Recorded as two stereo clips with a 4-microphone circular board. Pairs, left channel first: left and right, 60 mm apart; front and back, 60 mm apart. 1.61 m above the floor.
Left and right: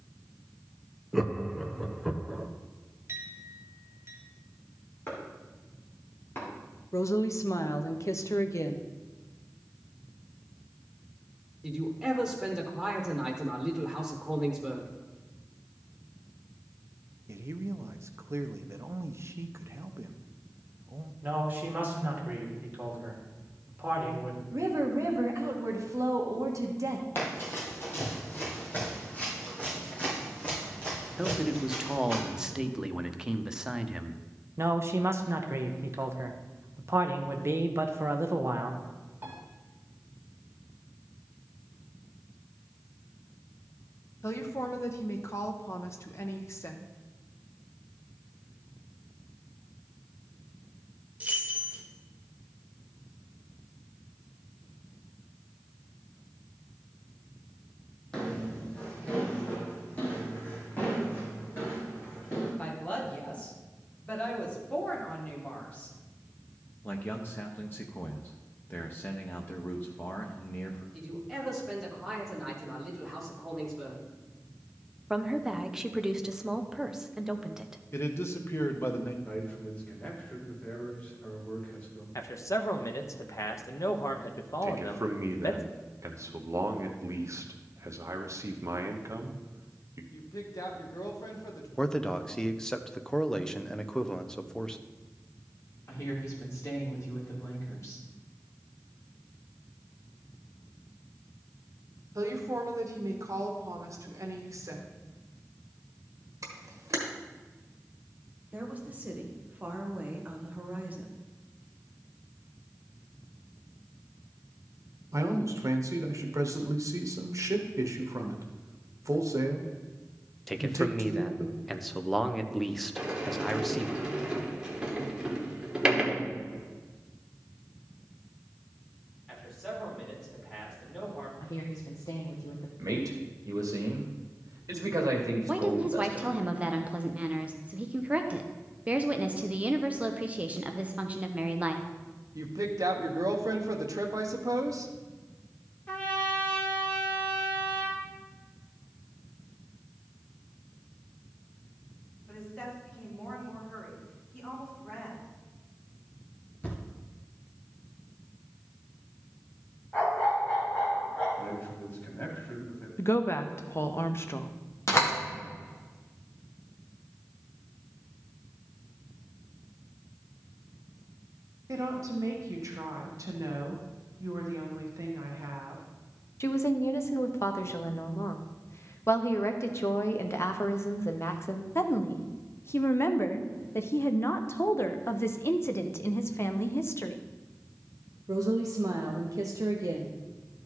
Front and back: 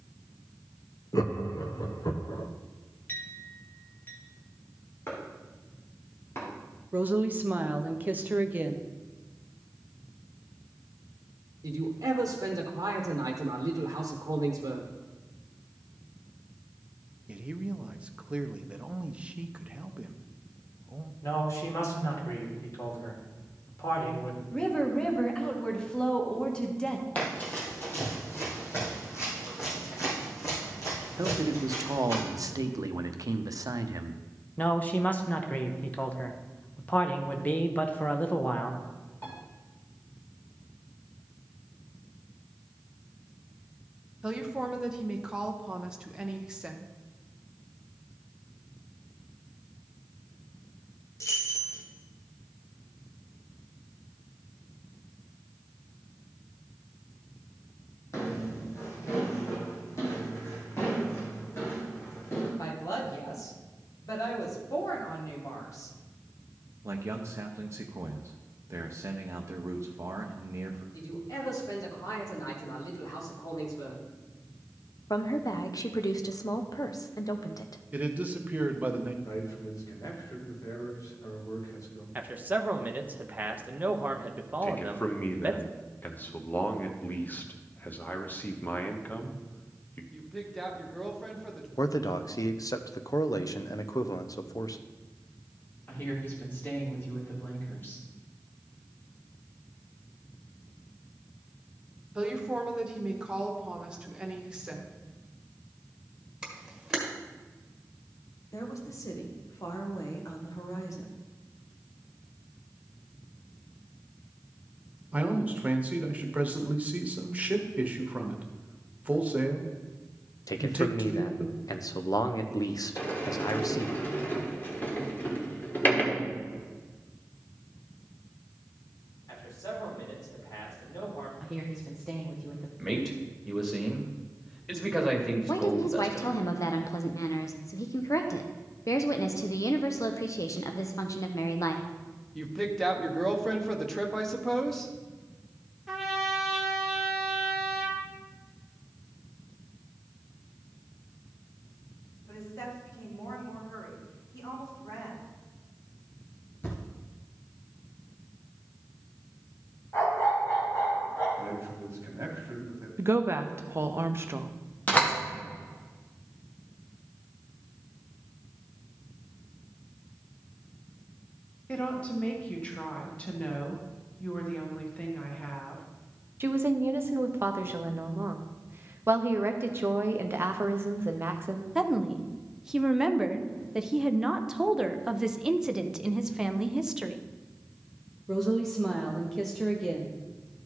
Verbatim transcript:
Rosalie smiled and kissed her again. Did you ever spend a quieter night in our little house of Corningsburg? Yet he realized clearly that only she could help him. Oh. No, she must not grieve, he told her. The party would... River, river, outward flow, or to death. Felt that it was tall and stately when it came beside him. No, she must not grieve, he told her. The parting would be but for a little while. Tell your foreman that he may call upon us to any extent. By blood, yes, but I was born on New Mars. Like young sapling sequoias, they are sending out their roots far and near. Did you ever spend a quieter night in our little house of Corningsburg? From her bag, she produced a small purse and opened it. It had disappeared by the night from its connection with Eric. Our work has come. After several minutes had passed and no harm had befallen them. Take it from me then, and so long at least as I receive my income, you... You picked out your girlfriend for the... Orthodoxy accepts the correlation and equivalence of forces. I hear he's been staying with you at the Blinkers. Tell your foreman that he may call upon us to any extent. There was the city, far away on the horizon. I almost fancied I should presently see some ship issue from it. Full sail. Take it from me then, and so long at least as I receive it. After several minutes had passed and no harm... I hear he's been staying with you at the... Mate, you were saying? It's because I think... Why didn't his wife tell him of that unpleasant manners, so he can correct it? Bears witness to the universal appreciation of this function of married life. You picked out your girlfriend for the trip, I suppose? But his steps became more and more hurried. He almost ran. To go back to Paul Armstrong. It ought to make you try to know you are the only thing I have. She was in unison with Father Gillenormand. While he erected joy into aphorisms and maxims, suddenly he remembered that he had not told her of this incident in his family history. Rosalie smiled and kissed her again.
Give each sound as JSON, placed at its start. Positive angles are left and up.
{"t": 1.1, "sound": "laughter", "azimuth_deg": 0, "distance_m": 0.9}
{"t": 3.1, "sound": "a clink", "azimuth_deg": -50, "distance_m": 1.5}
{"t": 5.1, "sound": "chopping", "azimuth_deg": 45, "distance_m": 2.5}
{"t": 6.9, "sound": "a woman speaking", "azimuth_deg": 120, "distance_m": 0.7}
{"t": 11.6, "sound": "a man speaking", "azimuth_deg": -175, "distance_m": 0.9}
{"t": 17.3, "sound": "a man speaking", "azimuth_deg": -110, "distance_m": 0.6}
{"t": 21.2, "sound": "a man speaking", "azimuth_deg": -30, "distance_m": 2.0}
{"t": 24.5, "sound": "a woman speaking", "azimuth_deg": -75, "distance_m": 1.3}
{"t": 27.1, "sound": "running footsteps", "azimuth_deg": 60, "distance_m": 2.5}
{"t": 31.2, "sound": "a man speaking", "azimuth_deg": -165, "distance_m": 0.6}
{"t": 34.6, "sound": "a man speaking", "azimuth_deg": -60, "distance_m": 0.8}
{"t": 39.2, "sound": "a piano", "azimuth_deg": -50, "distance_m": 1.9}
{"t": 44.2, "sound": "a woman speaking", "azimuth_deg": 105, "distance_m": 0.7}
{"t": 51.2, "sound": "keys jangling", "azimuth_deg": -25, "distance_m": 1.0}
{"t": 58.1, "sound": "footsteps", "azimuth_deg": 15, "distance_m": 3.0}
{"t": 62.6, "sound": "a woman speaking", "azimuth_deg": 25, "distance_m": 1.8}
{"t": 66.8, "sound": "a man speaking", "azimuth_deg": 140, "distance_m": 0.6}
{"t": 70.9, "sound": "a man speaking", "azimuth_deg": 0, "distance_m": 2.5}
{"t": 75.1, "sound": "a woman speaking", "azimuth_deg": -10, "distance_m": 0.7}
{"t": 77.9, "sound": "a man speaking", "azimuth_deg": 125, "distance_m": 0.9}
{"t": 79.2, "sound": "a man speaking", "azimuth_deg": 20, "distance_m": 2.5}
{"t": 82.2, "sound": "a man speaking", "azimuth_deg": 120, "distance_m": 0.7}
{"t": 84.6, "sound": "a man speaking", "azimuth_deg": -60, "distance_m": 0.9}
{"t": 90.1, "sound": "a woman speaking", "azimuth_deg": 85, "distance_m": 1.3}
{"t": 91.8, "sound": "a man speaking", "azimuth_deg": 10, "distance_m": 0.6}
{"t": 95.9, "sound": "a woman speaking", "azimuth_deg": 55, "distance_m": 3.0}
{"t": 102.2, "sound": "a woman speaking", "azimuth_deg": -105, "distance_m": 1.2}
{"t": 106.4, "sound": "a camera shutter", "azimuth_deg": -100, "distance_m": 1.4}
{"t": 108.5, "sound": "a woman speaking", "azimuth_deg": -25, "distance_m": 1.4}
{"t": 115.1, "sound": "a man speaking", "azimuth_deg": -110, "distance_m": 1.1}
{"t": 120.5, "sound": "a man speaking", "azimuth_deg": 0, "distance_m": 0.7}
{"t": 123.0, "sound": "a sliding door", "azimuth_deg": -25, "distance_m": 1.4}
{"t": 129.3, "sound": "a man speaking", "azimuth_deg": 5, "distance_m": 4.0}
{"t": 131.4, "sound": "a woman speaking", "azimuth_deg": 90, "distance_m": 1.0}
{"t": 132.8, "sound": "a man speaking", "azimuth_deg": -85, "distance_m": 1.9}
{"t": 135.5, "sound": "a woman speaking", "azimuth_deg": -25, "distance_m": 0.6}
{"t": 142.3, "sound": "a woman speaking", "azimuth_deg": -85, "distance_m": 1.0}
{"t": 145.9, "sound": "a trumpet", "azimuth_deg": 95, "distance_m": 1.2}
{"t": 152.3, "sound": "a woman speaking", "azimuth_deg": 20, "distance_m": 3.5}
{"t": 156.6, "sound": "a thud", "azimuth_deg": 40, "distance_m": 2.0}
{"t": 159.9, "sound": "a dog barking", "azimuth_deg": 30, "distance_m": 3.0}
{"t": 161.4, "sound": "a man speaking", "azimuth_deg": 135, "distance_m": 2.0}
{"t": 163.0, "sound": "a woman speaking", "azimuth_deg": 135, "distance_m": 0.6}
{"t": 164.9, "sound": "a door slam", "azimuth_deg": 60, "distance_m": 1.7}
{"t": 171.7, "sound": "a woman speaking", "azimuth_deg": -70, "distance_m": 1.2}
{"t": 176.4, "sound": "a woman speaking", "azimuth_deg": 130, "distance_m": 0.8}
{"t": 181.8, "sound": "a woman speaking", "azimuth_deg": 105, "distance_m": 0.6}
{"t": 188.3, "sound": "a woman speaking", "azimuth_deg": -85, "distance_m": 0.7}